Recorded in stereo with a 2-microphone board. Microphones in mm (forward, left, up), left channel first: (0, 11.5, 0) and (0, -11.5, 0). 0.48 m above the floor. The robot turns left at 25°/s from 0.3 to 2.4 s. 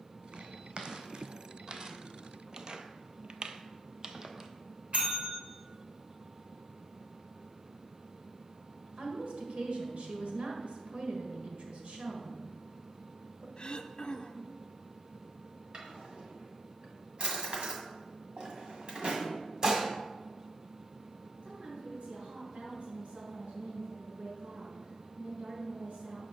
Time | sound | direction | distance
0.3 | footsteps | 60° right (ahead or behind) | 1.6 m
4.9 | a bell | 60° right (ahead or behind) | 1.4 m
9.0 | a woman speaking | 65° right (ahead or behind) | 1.6 m
13.6 | throat clearing | 40° left (ahead or behind) | 0.6 m
15.7 | a drawer | 50° right (ahead or behind) | 1.8 m
19.6 | dishes clattering | 35° right (ahead or behind) | 1.5 m
21.4 | a woman speaking | 60° right (ahead or behind) | 3 m